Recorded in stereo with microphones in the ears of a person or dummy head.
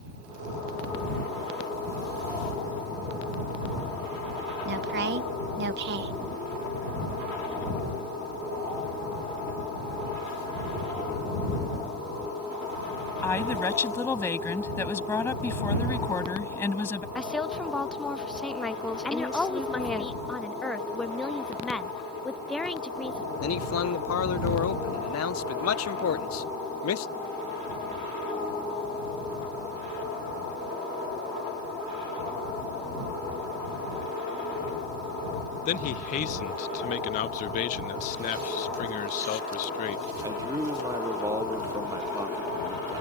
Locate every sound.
4.7 s a woman speaking: 55° right (ahead or behind)
13.2 s a woman speaking: 15° left (ahead or behind)
17.1 s a woman speaking: 5° left (ahead or behind)
19.1 s a woman speaking: 5° left (ahead or behind)
23.4 s a man speaking: 85° left
35.6 s a man speaking: 45° left (ahead or behind)
40.2 s a man speaking: 15° right (ahead or behind)